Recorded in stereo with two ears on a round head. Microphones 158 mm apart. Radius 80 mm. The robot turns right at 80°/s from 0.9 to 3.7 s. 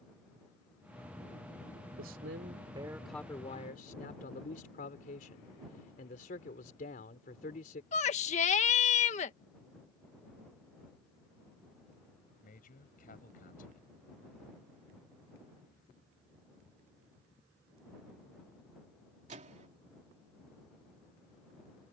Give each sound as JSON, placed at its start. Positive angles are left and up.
{"t": 2.0, "sound": "a man speaking", "azimuth_deg": -90}
{"t": 7.9, "sound": "a shout", "side_deg": 40}
{"t": 12.4, "sound": "a man speaking", "side_deg": 50}
{"t": 19.3, "sound": "a microwave", "side_deg": -45}